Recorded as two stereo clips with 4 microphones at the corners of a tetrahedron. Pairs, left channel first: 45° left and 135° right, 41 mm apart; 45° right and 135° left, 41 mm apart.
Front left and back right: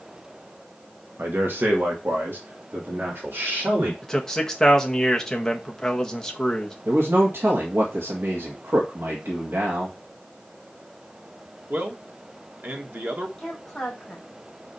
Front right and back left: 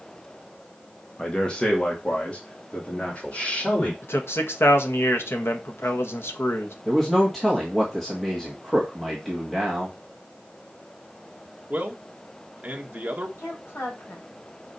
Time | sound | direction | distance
1.2 | a man speaking | 110° right | 1.8 m
4.0 | a man speaking | 35° right | 1.6 m
6.8 | a man speaking | 130° right | 1.8 m
11.7 | a man speaking | 170° right | 1.5 m
13.4 | a woman speaking | 40° right | 4.5 m